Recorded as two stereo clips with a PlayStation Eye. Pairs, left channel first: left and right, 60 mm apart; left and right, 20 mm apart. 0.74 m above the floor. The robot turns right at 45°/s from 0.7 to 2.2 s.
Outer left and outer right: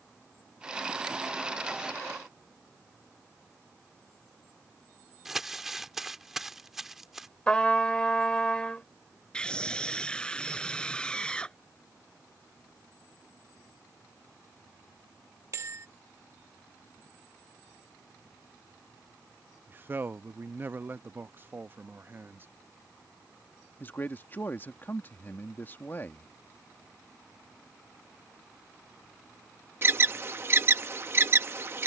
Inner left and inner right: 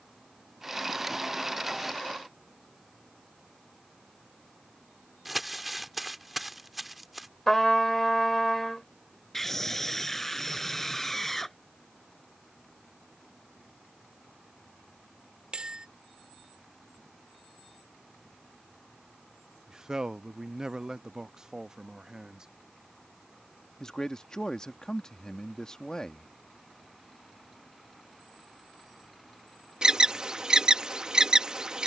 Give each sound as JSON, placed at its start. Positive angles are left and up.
{"t": 5.2, "sound": "crumpling", "side_deg": -5}
{"t": 7.5, "sound": "a trumpet", "side_deg": 15}
{"t": 9.3, "sound": "a scream", "side_deg": 15}
{"t": 15.5, "sound": "a bell", "side_deg": -55}
{"t": 19.7, "sound": "a man speaking", "side_deg": -35}
{"t": 23.8, "sound": "a man speaking", "side_deg": 35}
{"t": 29.8, "sound": "an alarm", "side_deg": -40}